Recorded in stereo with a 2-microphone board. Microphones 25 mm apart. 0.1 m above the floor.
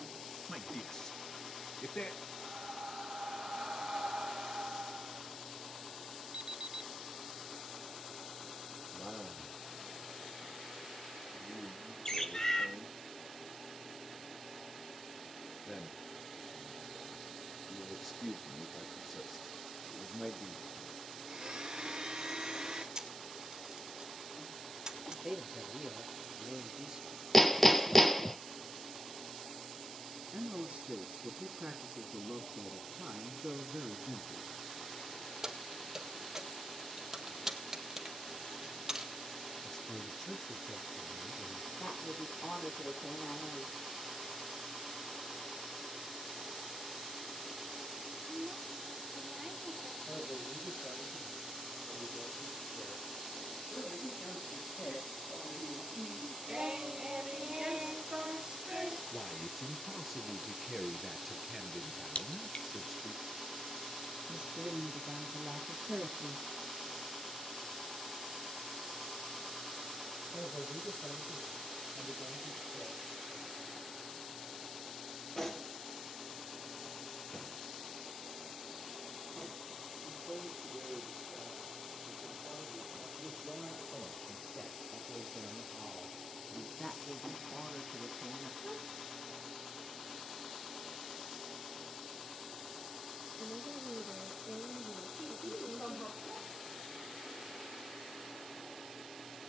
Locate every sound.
0.5 s a man speaking: 10° left (ahead or behind), 1.2 m; by 2.2 s 50° left (ahead or behind), 1.8 m
2.4 s breathing: 25° right (ahead or behind), 1.1 m
6.3 s an alarm clock: 30° right (ahead or behind), 0.6 m
8.9 s a man speaking: 5° left (ahead or behind), 5 m
12.1 s a bird: 25° left (ahead or behind), 1.7 m
15.7 s a man speaking: 10° left (ahead or behind), 2 m
21.3 s a blender: 25° right (ahead or behind), 2.5 m
22.9 s a camera shutter: 25° right (ahead or behind), 3 m
25.2 s a man speaking: 25° right (ahead or behind), 1.5 m
27.3 s hammering: 10° left (ahead or behind), 0.8 m
30.3 s a man speaking: 45° right (ahead or behind), 3 m
35.4 s keys jangling: 15° right (ahead or behind), 1.8 m
39.6 s a man speaking: 20° left (ahead or behind), 1.4 m
41.8 s a woman speaking: 65° left (ahead or behind), 4.5 m
48.2 s a woman speaking: 15° right (ahead or behind), 2.5 m
50.1 s a man speaking: 60° left (ahead or behind), 8 m
53.6 s a man speaking: 60° left (ahead or behind), 9 m
55.9 s singing: 25° right (ahead or behind), 1.3 m
59.1 s a man speaking: centre (ahead or behind), 1.7 m
62.1 s a crack: 50° left (ahead or behind), 1.0 m
64.3 s a woman speaking: 35° right (ahead or behind), 1.5 m
70.3 s a man speaking: 55° left (ahead or behind), 4 m
75.3 s cutlery clinking: 20° left (ahead or behind), 1.8 m
80.0 s a man speaking: 60° left (ahead or behind), 6 m
83.2 s a man speaking: 45° left (ahead or behind), 6 m
86.8 s a woman speaking: 25° left (ahead or behind), 1.2 m
88.6 s a gasp: 65° left (ahead or behind), 4.5 m
93.4 s a woman speaking: 50° right (ahead or behind), 3 m
95.1 s a woman speaking: 75° left (ahead or behind), 9 m